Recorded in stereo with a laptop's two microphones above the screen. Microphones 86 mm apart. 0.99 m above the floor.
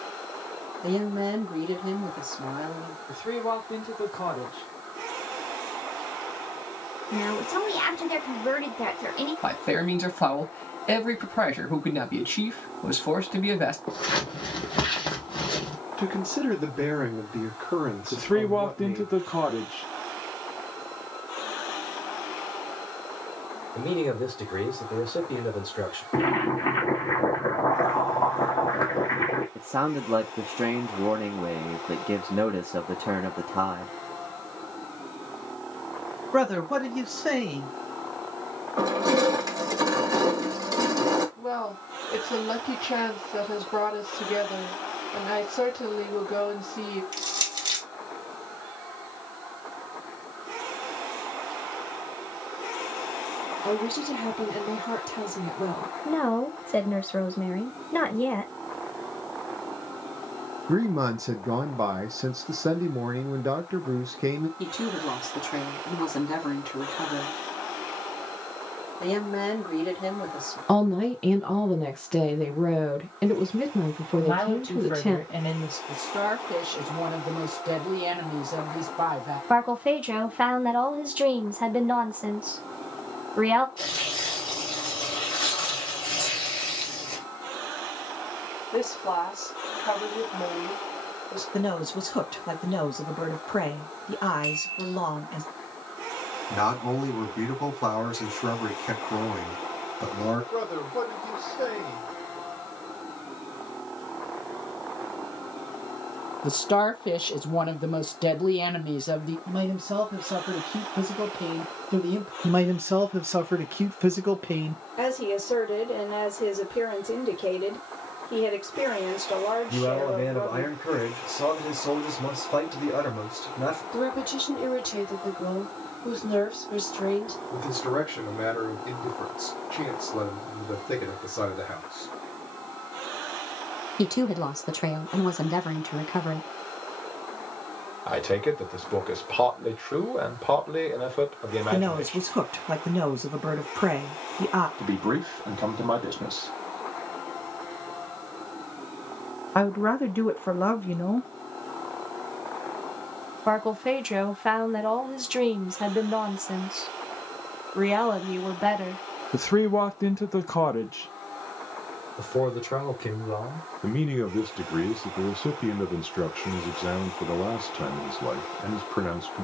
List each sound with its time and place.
0.8 s a woman speaking: 70° right (ahead or behind), 1.8 m
3.1 s a man speaking: 65° left (ahead or behind), 2.5 m
7.1 s a woman speaking: 50° left (ahead or behind), 1.7 m
9.4 s a man speaking: 35° left (ahead or behind), 1.3 m
13.9 s scissors: 80° left, 1.1 m
16.0 s a man speaking: 20° right (ahead or behind), 1.8 m
18.1 s a man speaking: 20° left (ahead or behind), 1.0 m
23.8 s a man speaking: 70° left (ahead or behind), 2.5 m
26.1 s boiling: 70° left (ahead or behind), 1.7 m
29.6 s a man speaking: 40° right (ahead or behind), 0.6 m
36.3 s a man speaking: centre (ahead or behind), 1.0 m
38.8 s crushing: 50° right (ahead or behind), 1.0 m
41.4 s a woman speaking: 55° left (ahead or behind), 2 m
47.1 s crushing: 60° right (ahead or behind), 1.4 m
53.6 s a woman speaking: 75° left (ahead or behind), 2 m
56.0 s a woman speaking: 25° left (ahead or behind), 1.2 m
60.7 s a man speaking: 40° right (ahead or behind), 0.6 m
64.6 s a woman speaking: 60° left (ahead or behind), 2 m
69.0 s a woman speaking: 70° left (ahead or behind), 2.5 m
70.7 s a woman speaking: 10° left (ahead or behind), 0.7 m
74.2 s a woman speaking: 75° left (ahead or behind), 2 m
75.9 s a woman speaking: 60° right (ahead or behind), 1.4 m
79.5 s a woman speaking: 15° right (ahead or behind), 0.9 m
83.8 s tearing paper: 75° left (ahead or behind), 3 m
88.7 s a woman speaking: 65° left (ahead or behind), 2.5 m
91.5 s a man speaking: 60° left (ahead or behind), 1.3 m
94.4 s a chime: 65° left (ahead or behind), 3.5 m
96.5 s a man speaking: 50° left (ahead or behind), 2.0 m
100.5 s a man speaking: 80° left, 3 m
106.4 s a woman speaking: 70° left (ahead or behind), 0.8 m
109.5 s a man speaking: 70° right (ahead or behind), 1.1 m
112.4 s a man speaking: 30° right (ahead or behind), 0.6 m
115.0 s a woman speaking: 80° left, 3.5 m
119.7 s a man speaking: 55° left (ahead or behind), 2.5 m
123.9 s a woman speaking: 85° left, 3.5 m
127.5 s a man speaking: 70° left (ahead or behind), 3 m
134.0 s a woman speaking: 50° left (ahead or behind), 0.7 m
138.1 s a man speaking: 10° left (ahead or behind), 1.3 m
141.7 s a man speaking: 25° right (ahead or behind), 0.7 m
144.8 s a man speaking: 65° right (ahead or behind), 1.2 m
149.6 s a woman speaking: 25° left (ahead or behind), 0.7 m
153.5 s a woman speaking: 10° right (ahead or behind), 0.6 m
159.3 s a man speaking: 40° left (ahead or behind), 0.6 m
162.2 s a man speaking: 65° left (ahead or behind), 2 m
163.8 s a man speaking: 15° left (ahead or behind), 0.5 m